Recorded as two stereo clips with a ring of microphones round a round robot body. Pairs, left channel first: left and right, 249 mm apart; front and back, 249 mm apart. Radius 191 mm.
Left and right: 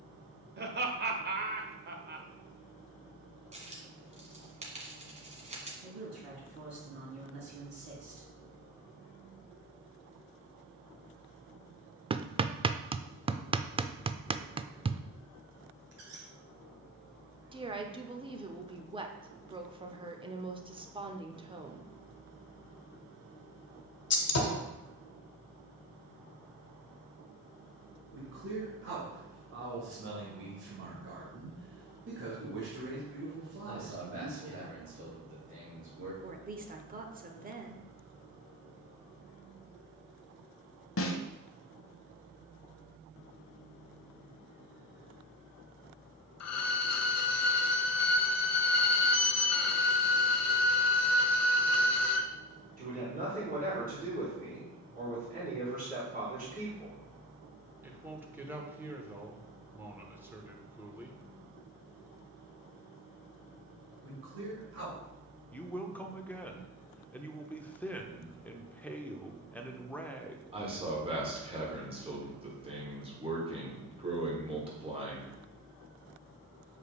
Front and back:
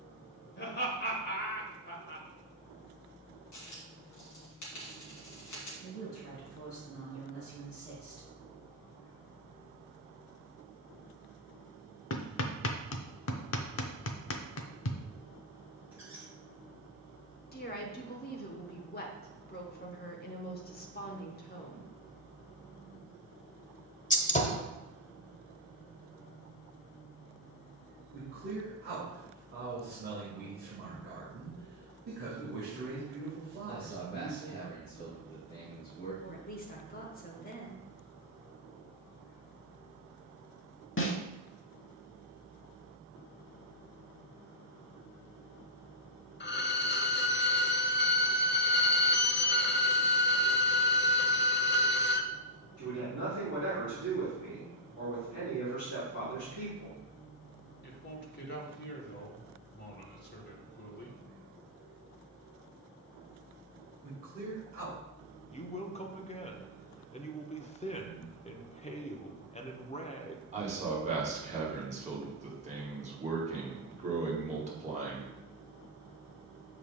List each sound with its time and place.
0.6 s laughter: 45° right, 1.3 m
3.5 s a dropped coin: 25° right, 2 m
5.8 s a woman speaking: 60° right, 3.5 m
12.1 s hammering: 20° right, 0.5 m
15.9 s a squeak: 100° right, 1.2 m
17.5 s a woman speaking: 25° right, 1.0 m
24.1 s a gunshot: 65° left, 1.2 m
28.1 s a man speaking: 130° right, 1.4 m
33.6 s a man speaking: 60° right, 2 m
36.2 s a woman speaking: 40° right, 1.1 m
41.0 s a snare drum: 45° left, 0.9 m
46.4 s a violin: 55° left, 0.6 m
52.8 s a man speaking: 35° right, 3.5 m
57.8 s a man speaking: 10° right, 1.3 m
64.0 s a man speaking: 125° right, 2 m
65.5 s a man speaking: 15° left, 0.9 m
70.5 s a man speaking: 140° right, 1.6 m